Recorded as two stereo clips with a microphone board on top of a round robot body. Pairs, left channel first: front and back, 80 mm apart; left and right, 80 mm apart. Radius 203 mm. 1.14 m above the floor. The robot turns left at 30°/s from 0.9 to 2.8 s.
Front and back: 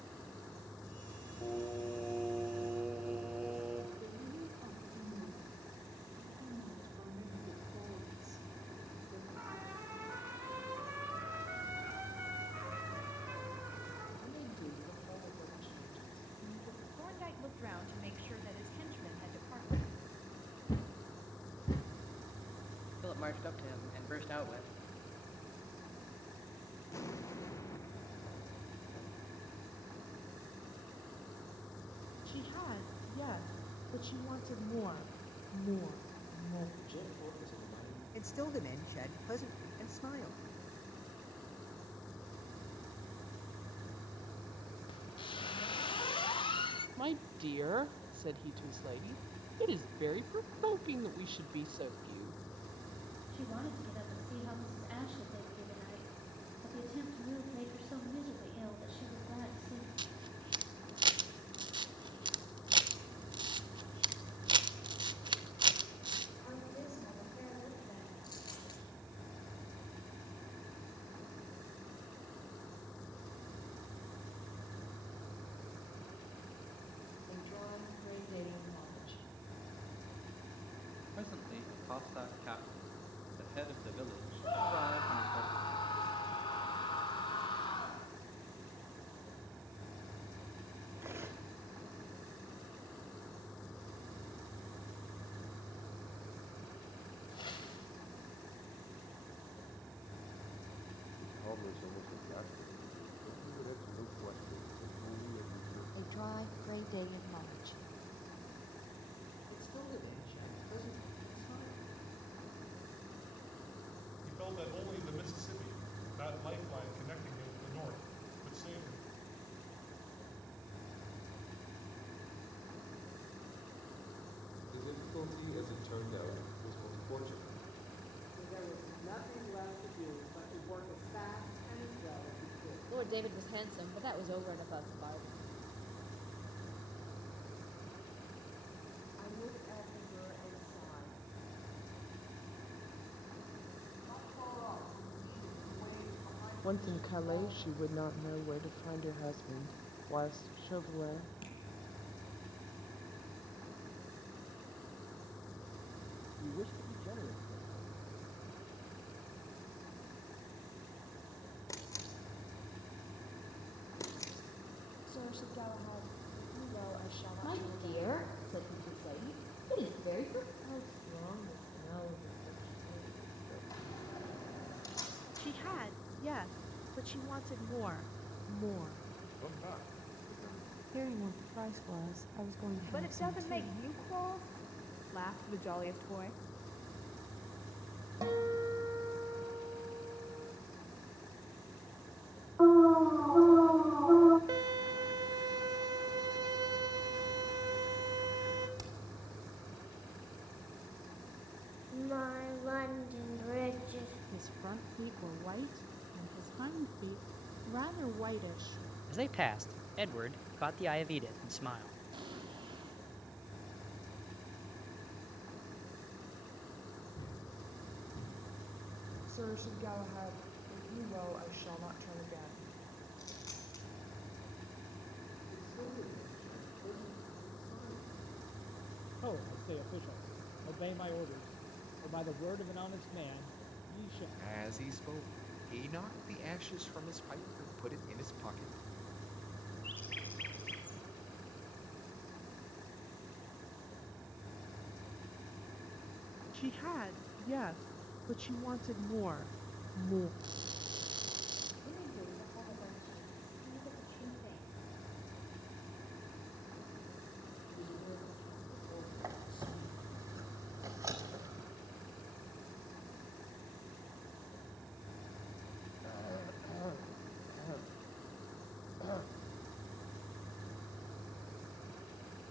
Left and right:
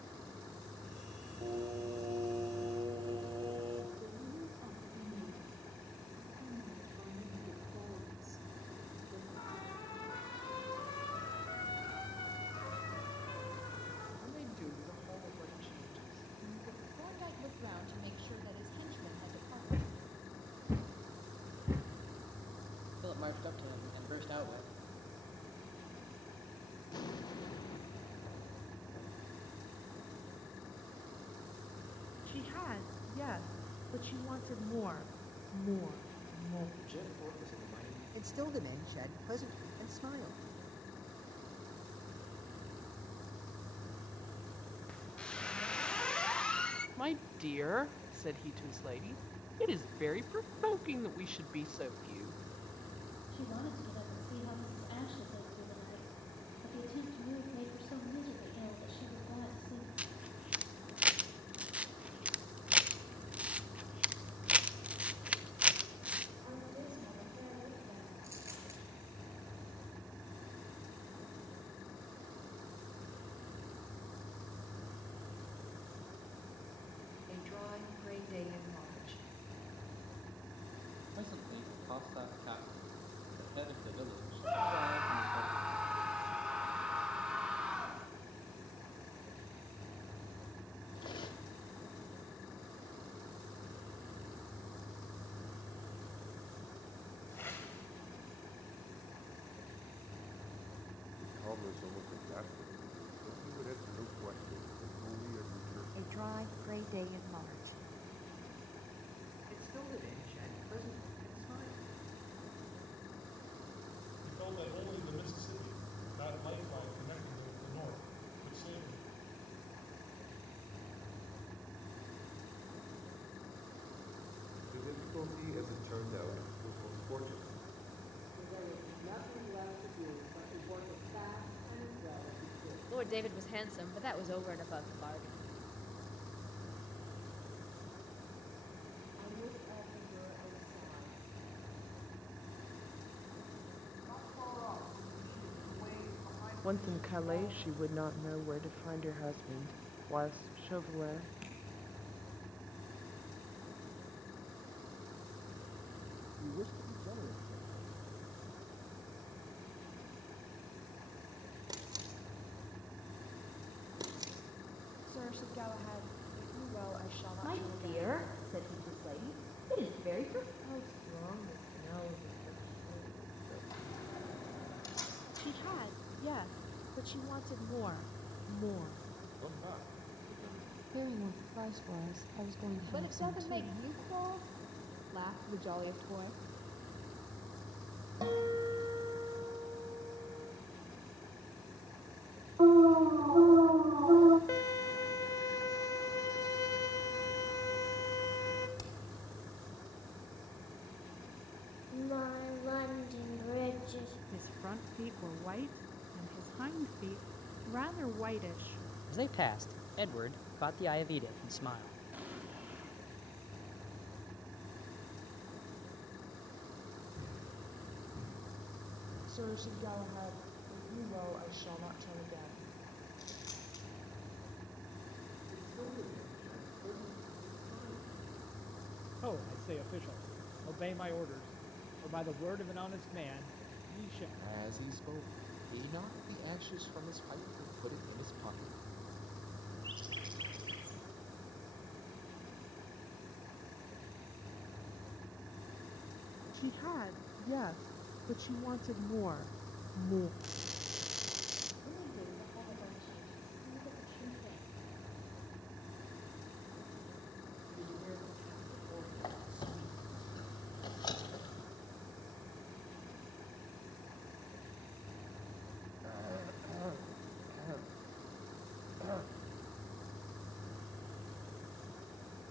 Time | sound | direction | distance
1.4 | singing | 65° right | 2.5 m
3.9 | a woman speaking | 140° right | 3.5 m
9.3 | a trumpet | 120° left | 6.5 m
14.2 | a woman speaking | 5° left | 3 m
17.0 | a woman speaking | 115° right | 3 m
19.7 | a thud | 35° right | 0.5 m
23.0 | a man speaking | 75° right | 2.5 m
26.9 | an explosion | 55° left | 0.7 m
32.3 | a woman speaking | 20° left | 2 m
36.8 | a man speaking | 10° left | 5 m
38.1 | a man speaking | 50° right | 1.2 m
44.9 | a squeak | 10° left | 0.6 m
47.0 | a woman speaking | 170° right | 0.6 m
53.3 | a woman speaking | 105° left | 3 m
60.0 | a camera shutter | 165° right | 1.2 m
66.4 | a woman speaking | 60° right | 5.5 m
68.2 | a dropped coin | 35° right | 6 m
77.3 | a woman speaking | 5° left | 6.5 m
81.2 | a man speaking | 105° right | 2.5 m
84.4 | a scream | 10° right | 3.5 m
91.0 | cutlery clinking | 120° left | 1.7 m
97.3 | a whoosh | 25° left | 1.8 m
101.2 | a man speaking | 20° right | 1.1 m
106.0 | a woman speaking | 35° right | 1.1 m
109.5 | a man speaking | 15° right | 5 m
114.2 | a man speaking | 95° left | 6.5 m
124.7 | a man speaking | 30° right | 4 m
128.3 | a woman speaking | 60° right | 4.5 m
132.9 | a woman speaking | 175° left | 1.3 m
139.2 | a woman speaking | 65° right | 2.5 m
144.1 | a woman speaking | 35° left | 8.5 m
146.6 | a woman speaking | 15° right | 0.9 m
151.4 | tapping | 10° right | 6.5 m
156.4 | a man speaking | 90° right | 0.8 m
161.7 | a camera shutter | 50° right | 4 m
165.1 | a woman speaking | 15° left | 2.5 m
167.4 | a woman speaking | 25° right | 3 m
170.6 | a woman speaking | 40° left | 1.9 m
173.7 | a door slam | 45° left | 8 m
175.4 | a woman speaking | 75° left | 1.0 m
179.4 | a man speaking | 55° right | 1.8 m
180.9 | a woman speaking | 125° right | 0.9 m
182.9 | a woman speaking | 65° right | 0.9 m
188.2 | a guitar | 130° right | 3 m
192.6 | an alarm | 95° right | 0.5 m
194.5 | a violin | 140° left | 0.7 m
198.8 | hammering | 135° left | 3 m
201.9 | singing | 110° left | 1.8 m
204.3 | a woman speaking | 155° right | 0.9 m
209.1 | a man speaking | 100° left | 0.6 m
212.1 | an explosion | 160° right | 2.5 m
217.2 | a thud | 35° right | 8 m
219.3 | a woman speaking | 125° right | 3 m
223.2 | a dropped coin | 45° left | 4 m
225.5 | a man speaking | 30° right | 4 m
229.2 | a man speaking | 5° left | 0.5 m
234.4 | a man speaking | 100° right | 1.6 m
239.8 | a bird | 70° right | 3 m
246.5 | a woman speaking | 80° left | 0.6 m
250.4 | crushing | 175° right | 1.2 m
251.8 | a woman speaking | 50° left | 3.5 m
257.7 | a man speaking | 10° right | 2.5 m
259.2 | a squeak | 130° left | 1.4 m
266.0 | a cough | 40° right | 1.2 m